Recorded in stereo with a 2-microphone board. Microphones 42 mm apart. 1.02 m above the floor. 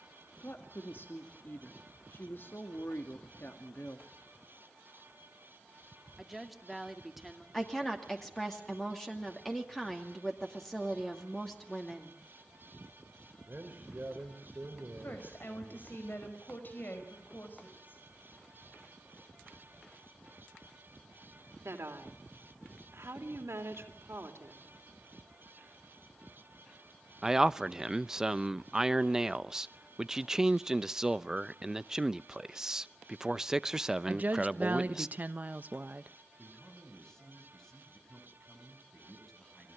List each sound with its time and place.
0.4 s a woman speaking: 60° left (ahead or behind), 2 m
6.2 s a woman speaking: 5° right (ahead or behind), 2 m
7.5 s a woman speaking: 10° left (ahead or behind), 2.5 m
13.5 s a man speaking: 45° right (ahead or behind), 5 m
15.0 s a woman speaking: 50° left (ahead or behind), 5 m
21.6 s a woman speaking: 75° right (ahead or behind), 3.5 m
27.2 s a man speaking: 10° right (ahead or behind), 0.7 m
34.1 s a woman speaking: 40° right (ahead or behind), 1.2 m
36.4 s a man speaking: 10° left (ahead or behind), 6.5 m